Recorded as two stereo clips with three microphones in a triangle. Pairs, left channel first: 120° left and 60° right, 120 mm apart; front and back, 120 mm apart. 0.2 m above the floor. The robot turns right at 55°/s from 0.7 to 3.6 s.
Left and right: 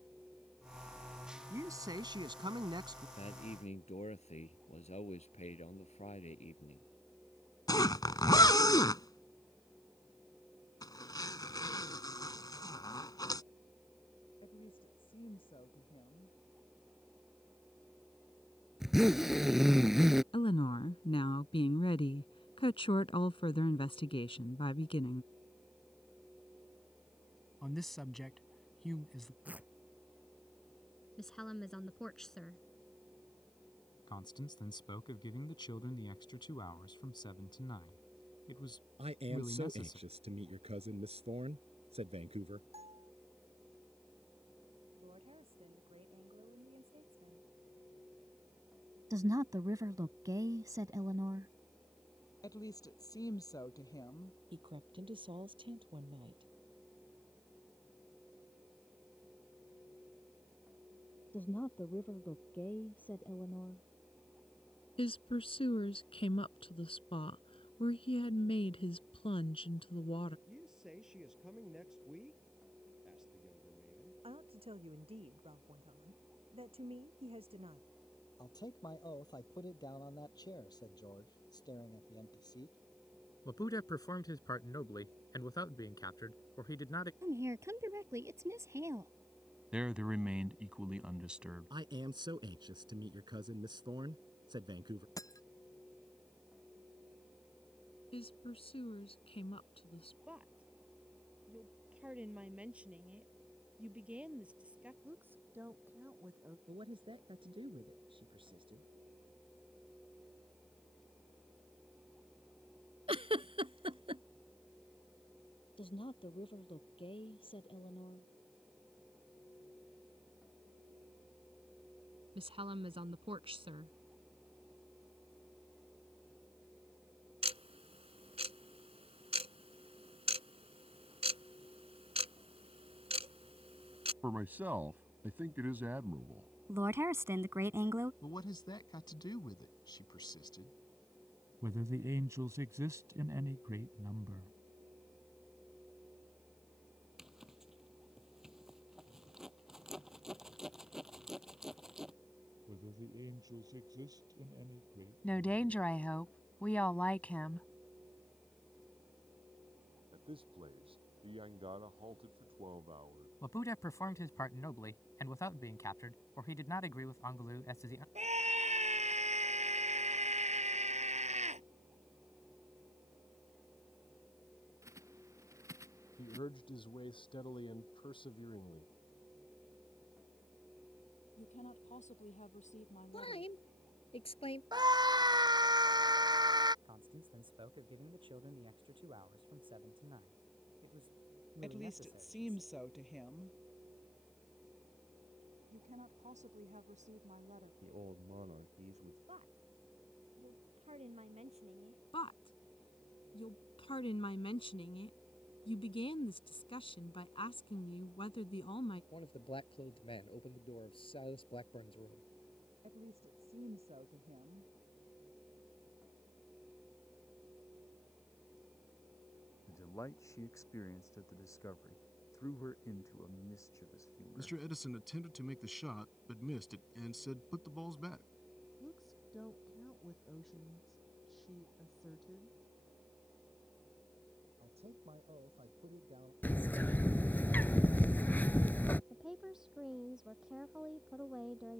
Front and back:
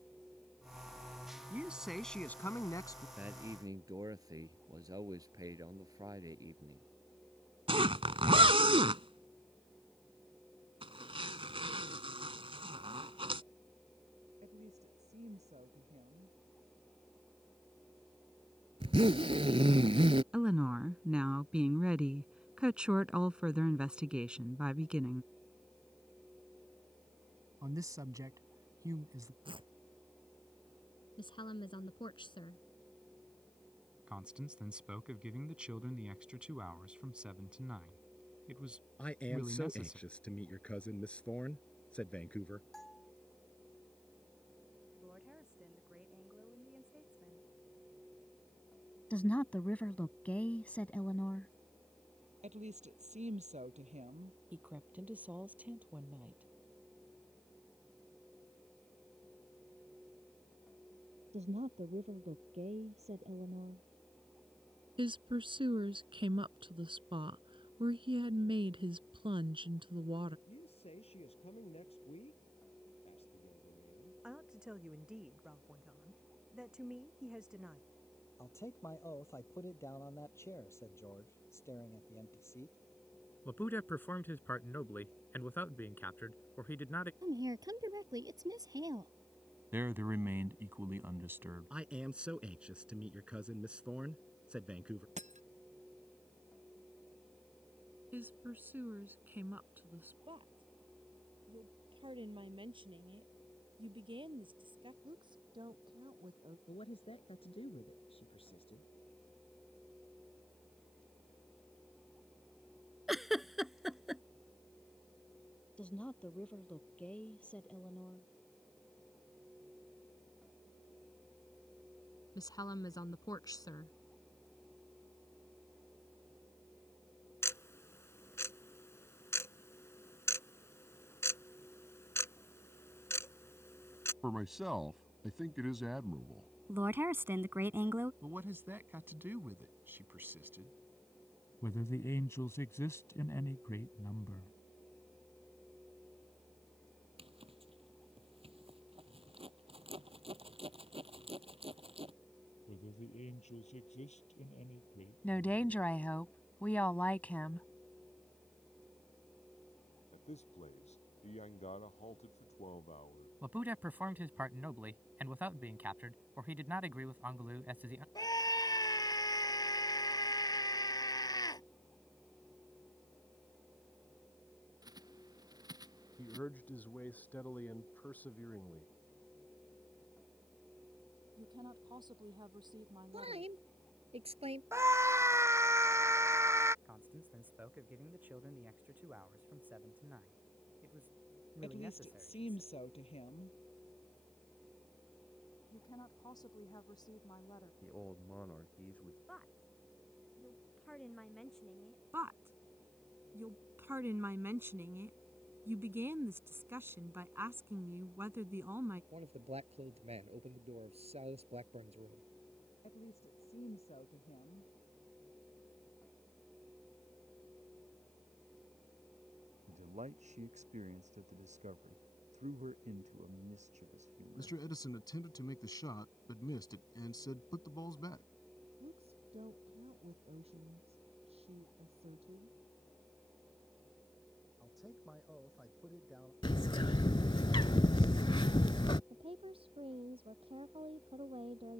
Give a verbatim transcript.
You say she is coming next week. That evening, Dorothy was always paid on the Friday evening. At least it seemed so to him. Eleanor, now being ready, cut short all further investigation by beginning. On this subject, Hugh is the... Miss Hallam is on the porch, sir. Constance then spoke of giving the children the extra two hours from seven to nine. It was I am really so necessary. anxious to meet your cousin, Miss Thorne, said Vancouver. Lord Harriston, the great Anglo-Indian statesman. Does not the river look gay, said Eleanor. At least it seemed so to him. He crept into Saul's tent one night. Does not the river look gay, said Eleanor. His pursuers came up to the spot where he had made his plunge into the water. You say she is coming next week? Asked the younger man. I ought to tell you indeed, Ralph went on, that to me he has denied. I'll take my oath I put it down on that chair, said George, staring at the empty seat. Laputa performed his part nobly, and without being captured, for he did not... Come here, come directly, it's Miss Hale. There they remained equally undisturbed. I am so anxious to meet your cousin, Miss Thorne, said Vancouver. His pursuers came up to the spot. You'll pardon my mentioning it. You began this discussion. Books don't count with oath. But what has that got to do with it? She persisted. Does not the river look gay, said Eleanor. Miss Hallam is on the porch, sir. For myself, I think it is admirable. Lord Harriston, the great Anglo... But what has that got to do with it? She persisted. Whether the angels exist in any great number. Whether the angels exist in any great... No danger, I hope. We all like him. At this place, the Yangada halted for twelve hours. Laputa performed his part nobly, and without being captured, for he did not agree with Angaloo as to the... He urged his way steadily and perseveringly. You cannot possibly have received my letter. Fine! Exclaimed... Constance then spoke of giving the children the extra two hours from seven to nine. It was really At least necessary. It seemed so to him. You cannot possibly have received my letter. The old monarchies with... But, you'll pardon my mentioning it. But, you'll pardon my mentioning it. You began this discussion by asking me whether the Almighty... One of the black-clothed men opened the door of Silas Blackburn's room. At least it seemed so to him. The delight she experienced at the discovery threw her into a mischievous humor. Mister Edison attempted to make the shot, but missed it, and said, put the balls back. Books don't count with oceans, she asserted. I'll take my oath I put it down. The paper screens were carefully put away during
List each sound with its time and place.
1.5 s a man speaking: 115° right; by 3.1 s 30° right
3.2 s a man speaking: 100° left; by 6.8 s 125° left
7.7 s a zipper: 170° left
14.4 s a woman speaking: 165° left
18.8 s a zipper: 145° right
20.3 s a woman speaking: 100° left
27.6 s a man speaking: 155° right
29.4 s tearing paper: 135° right
31.2 s a woman speaking: 35° left
34.1 s a man speaking: 105° left
39.0 s a man speaking: 80° right
42.7 s a bell: 85° right
44.9 s a woman speaking: 95° right
49.1 s a woman speaking: 65° right
52.4 s a woman speaking: straight behind
54.5 s a woman speaking: 105° right
61.3 s a woman speaking: 165° right
65.0 s a woman speaking: 145° left
70.5 s a man speaking: 25° left
74.2 s a woman speaking: 95° right
78.4 s a man speaking: 65° left
83.5 s a man speaking: 70° left
87.2 s a woman speaking: 125° right
89.7 s a man speaking: 130° right
91.7 s a man speaking: 100° right
95.2 s breaking glass: straight behind
98.1 s a woman speaking: 110° left
100.3 s a woman speaking: 140° right
105.0 s a woman speaking: 130° right
106.7 s a man speaking: 25° right
113.1 s a giggle: 90° right
115.8 s a woman speaking: 80° left
122.3 s a woman speaking: 45° right
127.4 s ticking: 65° right
134.2 s a man speaking: 100° right
136.7 s a woman speaking: 120° right
138.2 s a man speaking: 120° left
141.6 s a man speaking: 35° right
147.2 s a zipper: 145° right
152.7 s a man speaking: straight ahead
155.2 s a woman speaking: 60° left
160.1 s a man speaking: 20° right
163.4 s a man speaking: 125° left
168.2 s a scream: 55° right
174.8 s a bird: 125° right
176.2 s a man speaking: 75° left
181.4 s a woman speaking: 130° left
183.1 s a woman speaking: 155° left
184.7 s a scream: 115° right
186.8 s a man speaking: 105° right
191.6 s a woman speaking: 30° left
195.7 s a woman speaking: 55° right
197.8 s a man speaking: 80° right
199.3 s a woman speaking: 85° right
202.1 s a woman speaking: 115° left
209.1 s a man speaking: 160° left
212.8 s a woman speaking: 30° right
219.7 s a man speaking: 175° right
224.4 s a man speaking: 30° left
228.8 s a woman speaking: 150° right
234.6 s a man speaking: 90° right
236.4 s a bird: 50° left
239.1 s a woman speaking: 145° right